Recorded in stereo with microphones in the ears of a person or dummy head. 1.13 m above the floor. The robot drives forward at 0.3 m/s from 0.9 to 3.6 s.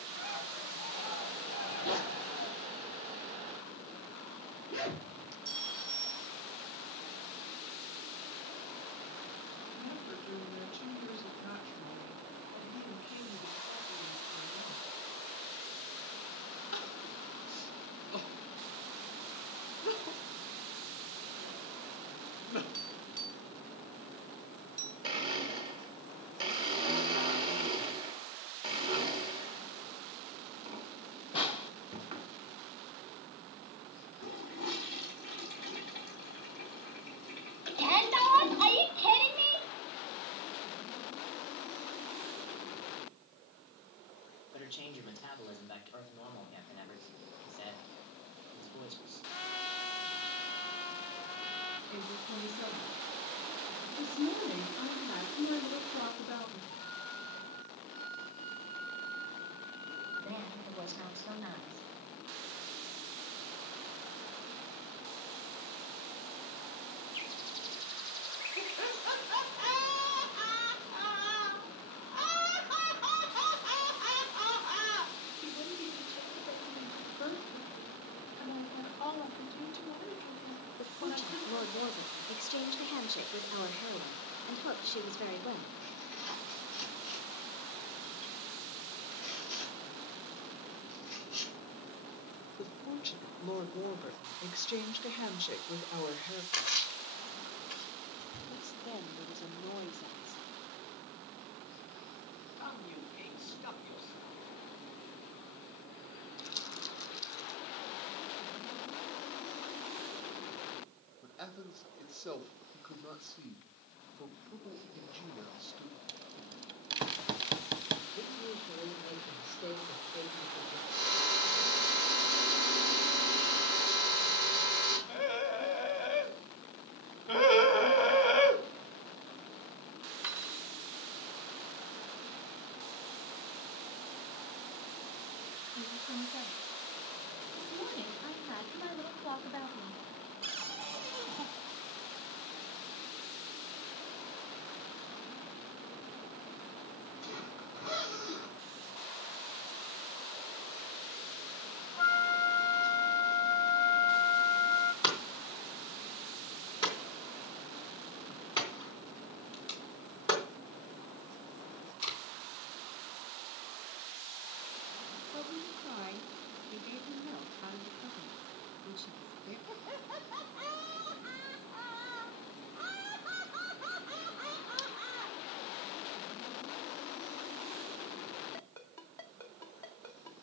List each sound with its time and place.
0.1 s a bird: 75° left (ahead or behind), 6 m; by 2.5 s 70° left (ahead or behind), 6 m
1.5 s a zipper: 80° left, 4.5 m; by 5.3 s 75° left (ahead or behind), 4.5 m
5.5 s a clink: 30° left (ahead or behind), 4 m
9.8 s a woman speaking: 85° left, 6 m
16.7 s crying: 70° left (ahead or behind), 1.6 m
22.7 s tapping: 20° left (ahead or behind), 3 m
25.0 s a blender: 25° right (ahead or behind), 2.5 m
31.3 s a snare drum: 30° left (ahead or behind), 1.8 m
34.2 s a toilet flushing: 80° left, 3.5 m
37.8 s a shout: 10° right (ahead or behind), 2.5 m
44.5 s a man speaking: 30° left (ahead or behind), 3 m
49.3 s a trumpet: 30° left (ahead or behind), 1.6 m
51.9 s a woman speaking: 65° left (ahead or behind), 3 m
56.7 s a flute: 45° left (ahead or behind), 6.5 m
60.1 s a woman speaking: 10° right (ahead or behind), 2.5 m
67.1 s a bird: 25° left (ahead or behind), 1.7 m
68.5 s laughter: 70° left (ahead or behind), 5 m
75.4 s a woman speaking: 35° left (ahead or behind), 4 m
80.8 s a woman speaking: 65° left (ahead or behind), 1.2 m
85.8 s tearing paper: 70° left (ahead or behind), 3.5 m
92.6 s a woman speaking: 50° left (ahead or behind), 1.3 m
96.5 s a splash: 55° left (ahead or behind), 1.7 m
98.5 s a woman speaking: 35° left (ahead or behind), 1.0 m
102.6 s a man speaking: 40° left (ahead or behind), 3.5 m
106.4 s crumpling: 20° left (ahead or behind), 1.3 m
111.2 s a man speaking: centre (ahead or behind), 1.5 m
116.1 s a rattle: 20° right (ahead or behind), 0.6 m
118.1 s a man speaking: 55° left (ahead or behind), 3 m
120.9 s a drill: 60° left (ahead or behind), 6 m
125.1 s a scream: 40° left (ahead or behind), 4 m
127.3 s a scream: 35° left (ahead or behind), 3.5 m
130.2 s cutlery clinking: 5° right (ahead or behind), 0.5 m
135.8 s a woman speaking: 25° left (ahead or behind), 1.4 m
140.4 s a cupboard door: 30° right (ahead or behind), 1.9 m
147.2 s a zipper: 80° left, 6 m
152.0 s a flute: 15° left (ahead or behind), 0.5 m
155.0 s hammering: 30° left (ahead or behind), 3 m
159.5 s tape being pulled: 75° left (ahead or behind), 2.5 m
165.3 s a woman speaking: 25° right (ahead or behind), 1.2 m
169.7 s laughter: 5° right (ahead or behind), 1.7 m
174.8 s scissors: 55° left (ahead or behind), 0.6 m
178.5 s a ringtone: 15° left (ahead or behind), 1.9 m